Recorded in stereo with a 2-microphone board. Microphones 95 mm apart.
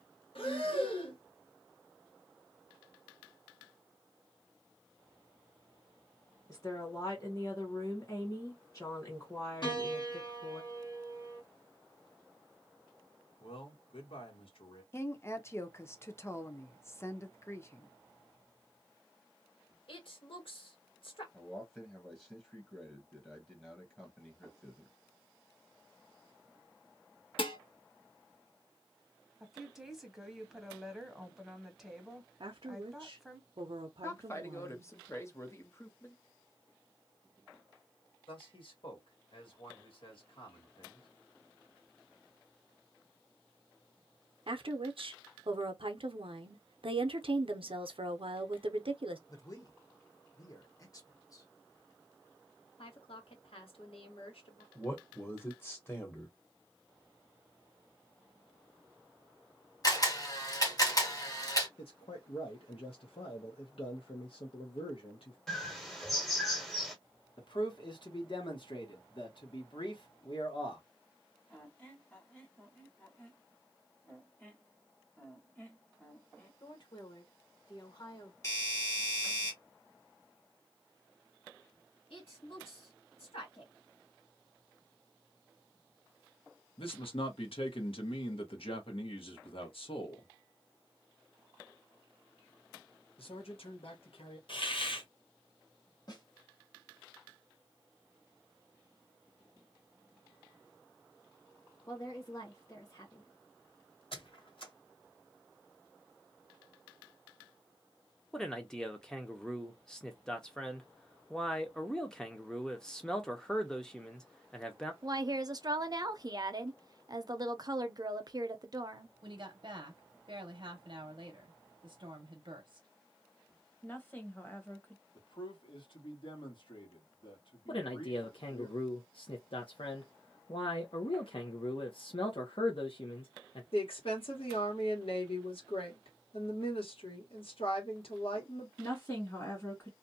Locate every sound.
0.3 s breathing: 70° left (ahead or behind), 1.1 m
6.5 s a woman speaking: 35° left (ahead or behind), 1.4 m
9.6 s a piano: 50° left (ahead or behind), 1.7 m
13.4 s a man speaking: 75° left (ahead or behind), 1.4 m
14.9 s a woman speaking: 30° left (ahead or behind), 0.6 m
19.9 s a woman speaking: 70° left (ahead or behind), 1.5 m
21.3 s a man speaking: 15° left (ahead or behind), 0.9 m
27.4 s dishes clattering: 70° left (ahead or behind), 1.3 m
29.4 s a woman speaking: 5° right (ahead or behind), 0.8 m
32.4 s a woman speaking: 60° right (ahead or behind), 0.5 m
34.0 s a woman speaking: 30° left (ahead or behind), 0.8 m
38.3 s a man speaking: 70° left (ahead or behind), 1.4 m
44.5 s a woman speaking: 70° right (ahead or behind), 0.6 m
49.3 s a man speaking: 40° left (ahead or behind), 1.0 m
52.8 s a woman speaking: 80° left, 1.3 m
54.8 s a man speaking: 25° left (ahead or behind), 1.0 m
59.8 s a camera shutter: 40° left (ahead or behind), 1.1 m
61.8 s a man speaking: 75° left (ahead or behind), 0.7 m
65.5 s a bird: 5° left (ahead or behind), 1.0 m
67.4 s a man speaking: 60° left (ahead or behind), 1.1 m
71.5 s a squeak: 15° left (ahead or behind), 1.0 m
76.6 s a woman speaking: 50° left (ahead or behind), 1.3 m
78.4 s a doorbell: 35° left (ahead or behind), 1.7 m
82.1 s a woman speaking: 85° left, 1.7 m
86.8 s a man speaking: 75° left (ahead or behind), 0.9 m
93.2 s a man speaking: 80° left, 0.8 m
94.5 s a hiss: 65° left (ahead or behind), 1.0 m
96.1 s a snare drum: 45° left (ahead or behind), 1.2 m
101.9 s a woman speaking: 30° left (ahead or behind), 1.0 m
104.1 s a squeak: 65° left (ahead or behind), 1.7 m
108.3 s a man speaking: 5° left (ahead or behind), 0.7 m
115.0 s a woman speaking: 45° right (ahead or behind), 0.6 m
119.2 s a woman speaking: 50° right (ahead or behind), 0.8 m
123.8 s a woman speaking: 20° left (ahead or behind), 0.9 m
125.2 s a man speaking: 60° left (ahead or behind), 1.3 m
127.7 s a man speaking: 70° left (ahead or behind), 0.7 m
133.7 s a woman speaking: 75° left (ahead or behind), 1.3 m
138.8 s a woman speaking: 25° left (ahead or behind), 1.3 m